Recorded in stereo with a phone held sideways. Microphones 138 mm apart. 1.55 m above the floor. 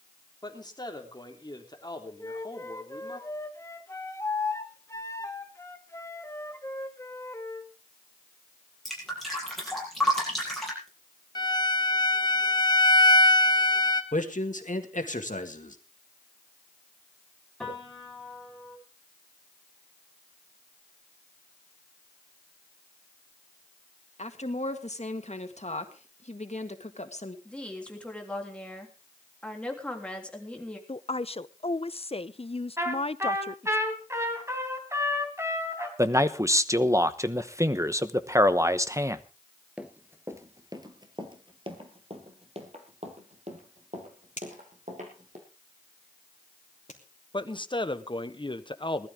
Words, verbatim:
But instead of going either to Albany or homeward, we must questions and exercises. After more of the same kind of talk, he began to cook up some. These, retorted Laudonnière, are no comrades of mutineers. So I shall always say he used my daughter. The knife was still locked in the fingers of the paralyzed hand. But instead of going either to Albany,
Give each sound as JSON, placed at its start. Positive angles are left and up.
{"t": 0.4, "sound": "a man speaking", "side_deg": 30, "distance_m": 3.0}
{"t": 2.2, "sound": "a flute", "side_deg": 20, "distance_m": 1.7}
{"t": 8.8, "sound": "dripping", "side_deg": 0, "distance_m": 6.5}
{"t": 11.3, "sound": "a violin", "side_deg": 30, "distance_m": 1.5}
{"t": 14.1, "sound": "a man speaking", "side_deg": 65, "distance_m": 1.9}
{"t": 17.6, "sound": "a piano", "side_deg": 5, "distance_m": 9.0}
{"t": 24.2, "sound": "a woman speaking", "side_deg": 55, "distance_m": 1.8}
{"t": 27.4, "sound": "a woman speaking", "side_deg": 10, "distance_m": 3.5}
{"t": 30.9, "sound": "a woman speaking", "side_deg": 45, "distance_m": 0.6}
{"t": 32.8, "sound": "a trumpet", "side_deg": -20, "distance_m": 3.0}
{"t": 36.0, "sound": "a man speaking", "side_deg": -20, "distance_m": 1.0}
{"t": 39.8, "sound": "running footsteps", "side_deg": -10, "distance_m": 1.6}
{"t": 44.4, "sound": "a finger snap", "side_deg": 65, "distance_m": 3.0}
{"t": 47.3, "sound": "a man speaking", "side_deg": 35, "distance_m": 1.1}